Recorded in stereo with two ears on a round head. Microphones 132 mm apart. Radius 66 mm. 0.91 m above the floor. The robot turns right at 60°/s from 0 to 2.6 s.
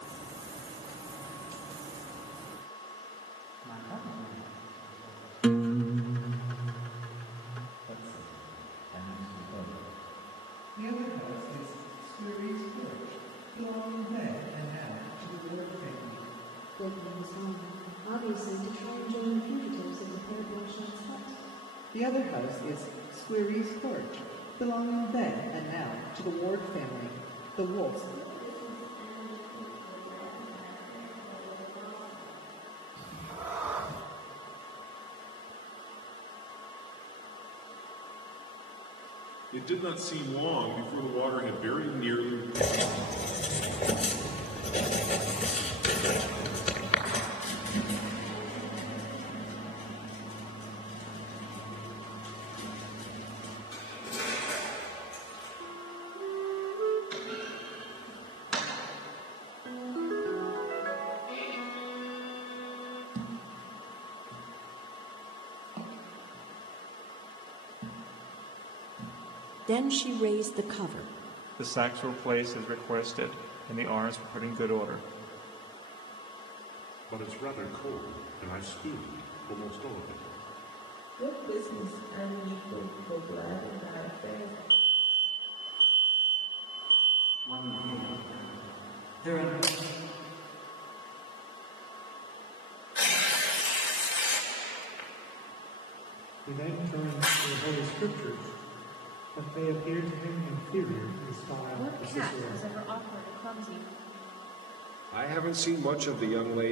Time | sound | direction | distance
3.6 | a man speaking | 10° left (ahead or behind) | 5 m
5.4 | a guitar | 5° left (ahead or behind) | 0.6 m
7.9 | a man speaking | 35° left (ahead or behind) | 3.5 m
10.8 | a woman speaking | 45° right (ahead or behind) | 6.5 m
16.8 | a woman speaking | 60° left (ahead or behind) | 2.5 m
21.9 | a woman speaking | 45° left (ahead or behind) | 1.4 m
28.1 | a woman speaking | centre (ahead or behind) | 9.5 m
33.0 | a cat meowing | 10° right (ahead or behind) | 1.2 m
39.5 | a man speaking | 75° left (ahead or behind) | 2.0 m
42.5 | writing | 50° left (ahead or behind) | 2 m
47.4 | a squeak | 50° left (ahead or behind) | 2.5 m
53.7 | cutlery clinking | 75° left (ahead or behind) | 6 m
55.6 | a flute | 55° right (ahead or behind) | 1.6 m
57.1 | a clunk | 5° left (ahead or behind) | 4 m
59.6 | a ringtone | 70° right (ahead or behind) | 2 m
61.3 | a violin | 35° left (ahead or behind) | 0.9 m
63.1 | a thud | 50° right (ahead or behind) | 4.5 m
69.7 | a woman speaking | 35° right (ahead or behind) | 0.7 m
71.6 | a man speaking | 25° right (ahead or behind) | 0.8 m
77.1 | a man speaking | 65° left (ahead or behind) | 2.5 m
81.2 | a woman speaking | 40° left (ahead or behind) | 3 m
84.7 | a fire alarm | 20° left (ahead or behind) | 2 m
87.5 | a man speaking | 85° left | 7.5 m
89.6 | a camera shutter | 20° left (ahead or behind) | 1.4 m
93.0 | tearing paper | 85° left | 3 m
96.5 | a man speaking | 65° left (ahead or behind) | 2.5 m
101.7 | a woman speaking | 10° right (ahead or behind) | 2.5 m
105.1 | a man speaking | 55° right (ahead or behind) | 1.1 m